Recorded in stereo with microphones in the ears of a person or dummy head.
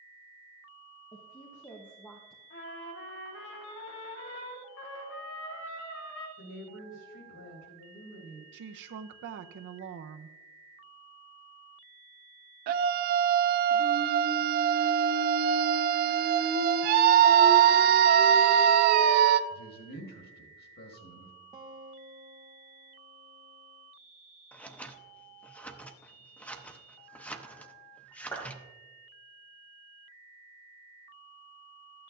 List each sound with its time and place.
1.1 s a woman speaking: 20° left (ahead or behind), 1.1 m; by 2.4 s 5° left (ahead or behind), 0.6 m
2.5 s a trumpet: 60° left (ahead or behind), 1.7 m
6.4 s a woman speaking: 70° left (ahead or behind), 4.5 m
8.5 s a woman speaking: 60° right (ahead or behind), 0.6 m
12.7 s a scream: 50° right (ahead or behind), 0.6 m
19.5 s a man speaking: 50° left (ahead or behind), 1.5 m
21.5 s a guitar: 20° right (ahead or behind), 0.9 m
24.5 s scissors: 5° left (ahead or behind), 0.6 m
28.3 s a clap: 10° left (ahead or behind), 1.8 m